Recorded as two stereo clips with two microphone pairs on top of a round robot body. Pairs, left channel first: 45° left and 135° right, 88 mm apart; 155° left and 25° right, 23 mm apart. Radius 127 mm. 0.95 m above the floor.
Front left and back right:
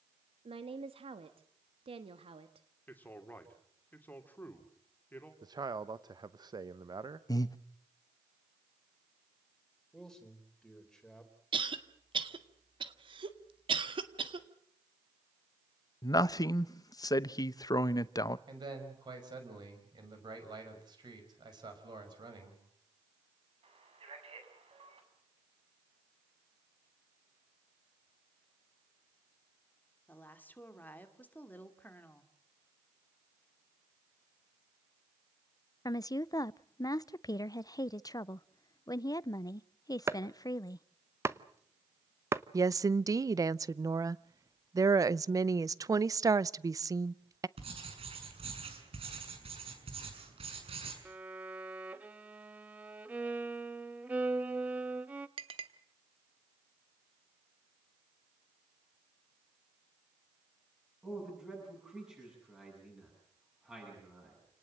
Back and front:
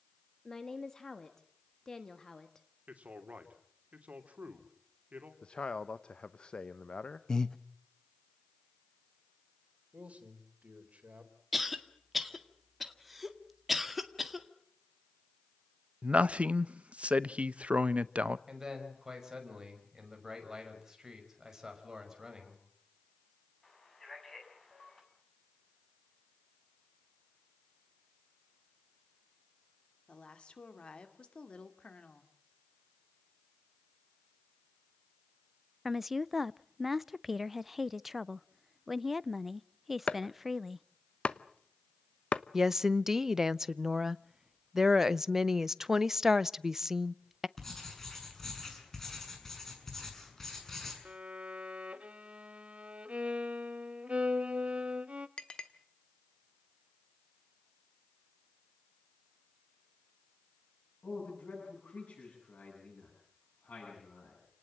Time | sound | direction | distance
0.5 | a woman speaking | 140° right | 1.4 m
2.9 | a man speaking | 25° right | 3 m
5.4 | a man speaking | 170° right | 1.0 m
7.3 | breathing | 95° left | 1.1 m
9.9 | a man speaking | 40° right | 4 m
11.5 | a cough | 110° right | 2 m
16.0 | a man speaking | 5° right | 0.7 m
18.5 | a man speaking | 95° right | 5.5 m
23.6 | a man speaking | 130° right | 7.5 m
30.1 | a woman speaking | 115° left | 2.5 m
35.9 | a woman speaking | 55° left | 0.6 m
40.1 | chopping | 170° left | 1.0 m
42.5 | a woman speaking | 95° right | 0.7 m
47.6 | writing | 130° right | 6.5 m
51.0 | a violin | 60° right | 0.7 m
55.4 | a clink | 155° right | 1.4 m
61.0 | a man speaking | 145° left | 9 m